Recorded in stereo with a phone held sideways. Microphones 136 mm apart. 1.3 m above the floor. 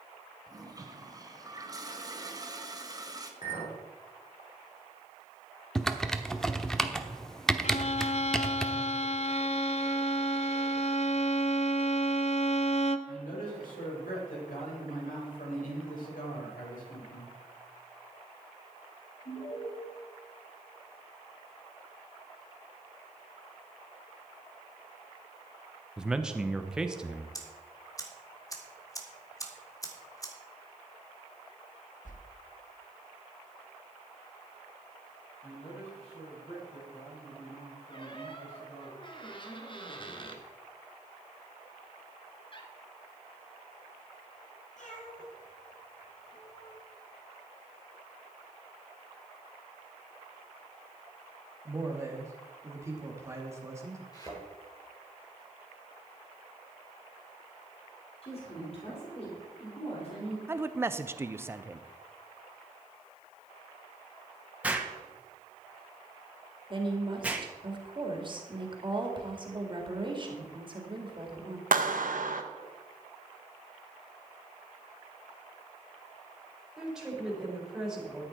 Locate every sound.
0.5 s a toilet flushing: 25° right (ahead or behind), 1.6 m
3.4 s a clink: 75° left (ahead or behind), 3 m
5.8 s typing on a keyboard: 5° left (ahead or behind), 0.9 m
7.6 s a violin: 55° left (ahead or behind), 0.7 m
13.1 s a man speaking: 90° left, 5.5 m
19.2 s an alarm: 75° left (ahead or behind), 5.5 m
26.0 s a man speaking: 5° right (ahead or behind), 0.9 m
27.4 s ticking: 25° left (ahead or behind), 1.9 m
32.0 s a whoosh: 75° left (ahead or behind), 1.2 m
35.4 s a man speaking: 55° left (ahead or behind), 6 m
37.9 s a squeak: 40° left (ahead or behind), 1.6 m
44.8 s a cat meowing: 65° left (ahead or behind), 4.5 m
51.6 s a man speaking: 20° right (ahead or behind), 2.5 m
54.1 s a thud: 30° left (ahead or behind), 6 m
58.2 s a woman speaking: 45° left (ahead or behind), 5 m
60.5 s a man speaking: 20° right (ahead or behind), 0.6 m
64.6 s an explosion: 10° right (ahead or behind), 1.6 m
66.7 s a woman speaking: 35° right (ahead or behind), 2 m
71.7 s a clap: 85° right, 1.1 m
76.8 s a woman speaking: 5° right (ahead or behind), 4.5 m